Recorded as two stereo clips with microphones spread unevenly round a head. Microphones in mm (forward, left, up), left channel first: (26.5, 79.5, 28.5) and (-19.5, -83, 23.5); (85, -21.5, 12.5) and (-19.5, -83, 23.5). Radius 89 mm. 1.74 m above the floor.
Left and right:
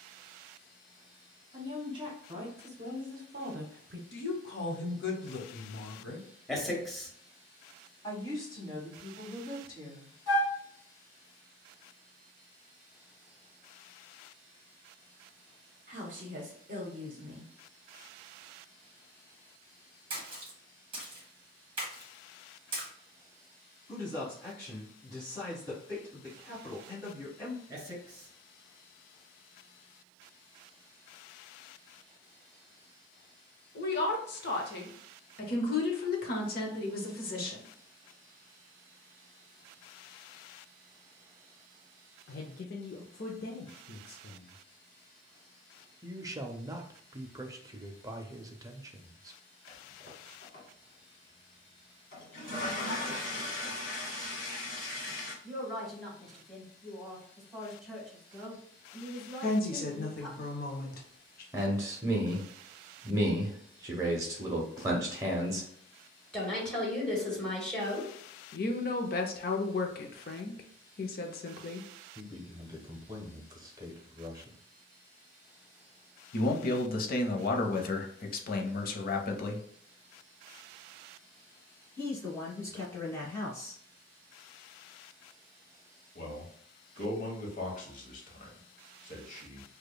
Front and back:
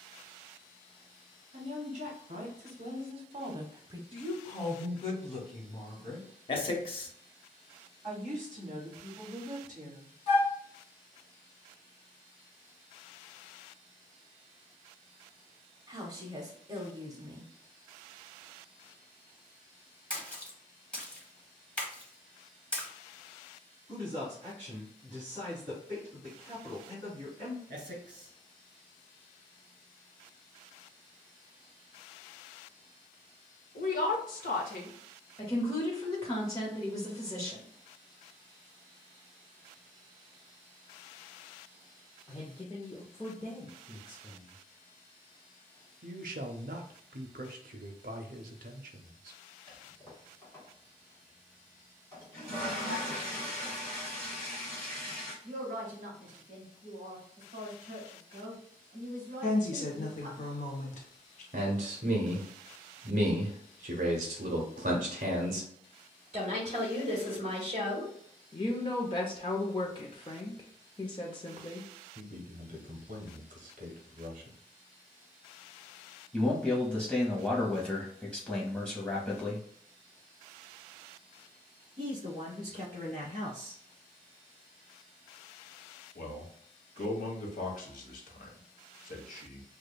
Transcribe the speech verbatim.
And young Jack writes as well as his father. But do you call him good-looking, Margaret? Essex? I used to know the people who lived here. How she has ill-used me. Who dissolves action decides the fate of the capital and of your empire. Essex? We aren't starting. I concluded from the content that he was a physician. I had given you up for dead, he explained. You shall not be persecuted by his attentions. You're right enough, Mister Finn. You are, as far as churches go. And he was right. Pansy said nothing for a moment. And me, me, she raised little clenched hands. Don't I tell you this is my show? You know best how to work it, Frank, he said simply. He began to complain of the state of Russia. You won't be able to stay in the water with her, explained Mercer rapidly. He's the one who's kept her in that house. Well, go among the foxes this time, said she.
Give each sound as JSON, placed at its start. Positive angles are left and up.
{"t": 1.5, "sound": "a woman speaking", "azimuth_deg": -175, "distance_m": 1.4}
{"t": 4.1, "sound": "a woman speaking", "azimuth_deg": 100, "distance_m": 1.1}
{"t": 6.5, "sound": "a man speaking", "azimuth_deg": -15, "distance_m": 1.1}
{"t": 8.0, "sound": "a woman speaking", "azimuth_deg": 140, "distance_m": 1.9}
{"t": 10.3, "sound": "a flute", "azimuth_deg": 10, "distance_m": 1.3}
{"t": 15.9, "sound": "a woman speaking", "azimuth_deg": -115, "distance_m": 0.8}
{"t": 20.1, "sound": "a splash", "azimuth_deg": -50, "distance_m": 1.1}
{"t": 23.9, "sound": "a man speaking", "azimuth_deg": 145, "distance_m": 1.9}
{"t": 27.7, "sound": "a man speaking", "azimuth_deg": -175, "distance_m": 1.8}
{"t": 33.8, "sound": "a woman speaking", "azimuth_deg": 55, "distance_m": 0.9}
{"t": 35.4, "sound": "a woman speaking", "azimuth_deg": 100, "distance_m": 1.1}
{"t": 42.3, "sound": "a man speaking", "azimuth_deg": 100, "distance_m": 0.5}
{"t": 46.0, "sound": "a man speaking", "azimuth_deg": -175, "distance_m": 0.5}
{"t": 49.7, "sound": "a toilet flushing", "azimuth_deg": 105, "distance_m": 1.8}
{"t": 55.4, "sound": "a woman speaking", "azimuth_deg": 165, "distance_m": 1.6}
{"t": 59.4, "sound": "a woman speaking", "azimuth_deg": 55, "distance_m": 0.7}
{"t": 61.5, "sound": "a man speaking", "azimuth_deg": 180, "distance_m": 0.7}
{"t": 66.3, "sound": "a woman speaking", "azimuth_deg": 160, "distance_m": 1.6}
{"t": 68.5, "sound": "a woman speaking", "azimuth_deg": 90, "distance_m": 0.6}
{"t": 72.2, "sound": "a man speaking", "azimuth_deg": -175, "distance_m": 1.1}
{"t": 76.3, "sound": "a man speaking", "azimuth_deg": 115, "distance_m": 0.7}
{"t": 82.0, "sound": "a man speaking", "azimuth_deg": 150, "distance_m": 1.7}
{"t": 86.2, "sound": "a man speaking", "azimuth_deg": 30, "distance_m": 1.1}